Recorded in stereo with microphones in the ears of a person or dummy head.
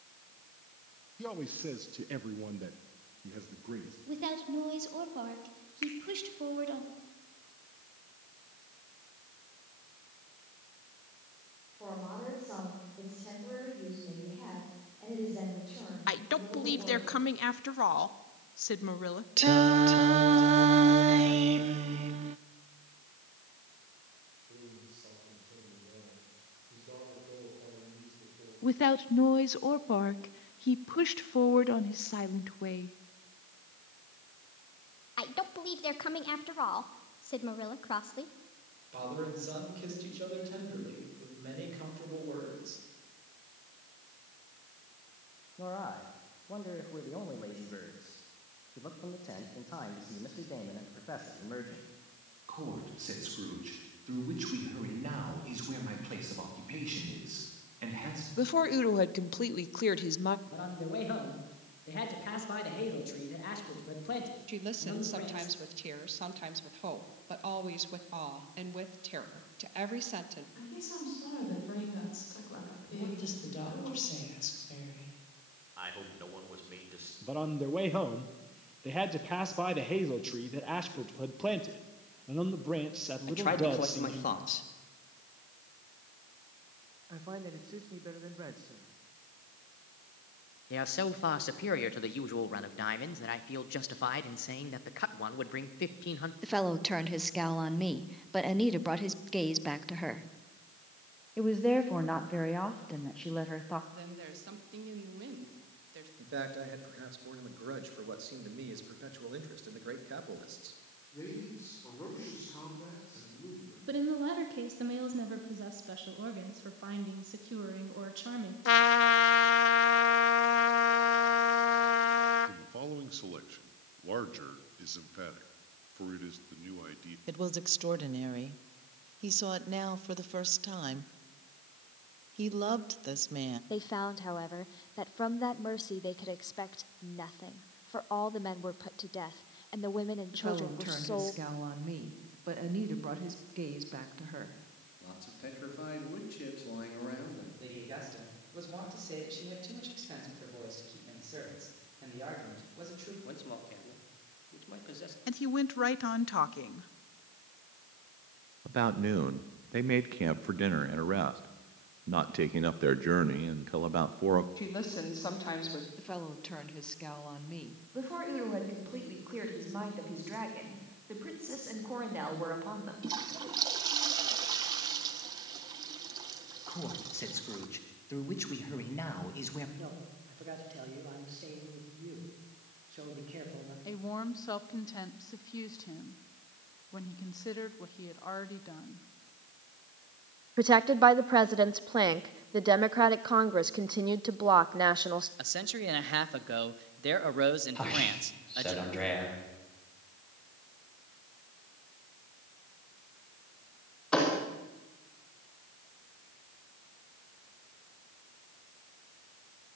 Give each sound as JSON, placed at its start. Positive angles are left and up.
{"t": 1.2, "sound": "a man speaking", "side_deg": 0, "distance_m": 1.3}
{"t": 4.1, "sound": "a woman speaking", "side_deg": -55, "distance_m": 3.5}
{"t": 5.8, "sound": "a finger snap", "side_deg": 15, "distance_m": 1.7}
{"t": 11.8, "sound": "a woman speaking", "side_deg": -5, "distance_m": 7.0}
{"t": 16.1, "sound": "a woman speaking", "side_deg": 70, "distance_m": 1.0}
{"t": 19.4, "sound": "singing", "side_deg": -40, "distance_m": 0.6}
{"t": 24.5, "sound": "a man speaking", "side_deg": -65, "distance_m": 6.5}
{"t": 28.6, "sound": "a woman speaking", "side_deg": 60, "distance_m": 0.7}
{"t": 35.2, "sound": "a woman speaking", "side_deg": 25, "distance_m": 1.0}
{"t": 38.9, "sound": "a man speaking", "side_deg": -55, "distance_m": 8.5}
{"t": 45.6, "sound": "a man speaking", "side_deg": 15, "distance_m": 2.5}
{"t": 52.5, "sound": "a man speaking", "side_deg": -45, "distance_m": 4.0}
{"t": 58.4, "sound": "a woman speaking", "side_deg": 65, "distance_m": 1.1}
{"t": 60.5, "sound": "a man speaking", "side_deg": 50, "distance_m": 3.5}
{"t": 64.5, "sound": "a woman speaking", "side_deg": -35, "distance_m": 2.5}
{"t": 70.5, "sound": "a woman speaking", "side_deg": 70, "distance_m": 10.0}
{"t": 72.9, "sound": "a woman speaking", "side_deg": 50, "distance_m": 9.0}
{"t": 75.8, "sound": "a man speaking", "side_deg": -15, "distance_m": 5.0}
{"t": 77.2, "sound": "a man speaking", "side_deg": 0, "distance_m": 1.4}
{"t": 83.3, "sound": "a man speaking", "side_deg": 55, "distance_m": 2.5}
{"t": 87.1, "sound": "a man speaking", "side_deg": -25, "distance_m": 1.9}
{"t": 90.7, "sound": "a man speaking", "side_deg": 55, "distance_m": 1.4}
{"t": 96.4, "sound": "a woman speaking", "side_deg": 0, "distance_m": 1.3}
{"t": 101.4, "sound": "a woman speaking", "side_deg": 5, "distance_m": 1.6}
{"t": 103.9, "sound": "a woman speaking", "side_deg": -70, "distance_m": 3.5}
{"t": 106.2, "sound": "a man speaking", "side_deg": -75, "distance_m": 3.0}
{"t": 111.1, "sound": "a man speaking", "side_deg": 10, "distance_m": 6.5}
{"t": 113.9, "sound": "a woman speaking", "side_deg": -75, "distance_m": 2.0}
{"t": 118.7, "sound": "a trumpet", "side_deg": 70, "distance_m": 0.9}
{"t": 122.5, "sound": "a man speaking", "side_deg": -70, "distance_m": 1.5}
{"t": 127.3, "sound": "a woman speaking", "side_deg": -40, "distance_m": 0.9}
{"t": 133.7, "sound": "a woman speaking", "side_deg": 25, "distance_m": 0.8}
{"t": 140.3, "sound": "a woman speaking", "side_deg": -55, "distance_m": 2.5}
{"t": 145.0, "sound": "a man speaking", "side_deg": 50, "distance_m": 4.5}
{"t": 147.6, "sound": "a man speaking", "side_deg": -25, "distance_m": 7.0}
{"t": 153.2, "sound": "a man speaking", "side_deg": 65, "distance_m": 3.5}
{"t": 155.3, "sound": "a woman speaking", "side_deg": 70, "distance_m": 0.8}
{"t": 158.7, "sound": "a man speaking", "side_deg": -60, "distance_m": 0.7}
{"t": 164.6, "sound": "a woman speaking", "side_deg": 20, "distance_m": 3.0}
{"t": 166.0, "sound": "a woman speaking", "side_deg": 5, "distance_m": 2.0}
{"t": 167.9, "sound": "a woman speaking", "side_deg": -15, "distance_m": 4.0}
{"t": 173.0, "sound": "a toilet flushing", "side_deg": -20, "distance_m": 1.4}
{"t": 176.7, "sound": "a man speaking", "side_deg": 20, "distance_m": 3.0}
{"t": 179.8, "sound": "a man speaking", "side_deg": -50, "distance_m": 4.5}
{"t": 183.8, "sound": "a woman speaking", "side_deg": 15, "distance_m": 0.9}
{"t": 190.6, "sound": "a woman speaking", "side_deg": -25, "distance_m": 0.7}
{"t": 195.4, "sound": "a man speaking", "side_deg": -70, "distance_m": 1.1}
{"t": 197.8, "sound": "a man speaking", "side_deg": 5, "distance_m": 8.0}
{"t": 204.1, "sound": "a thud", "side_deg": 0, "distance_m": 5.5}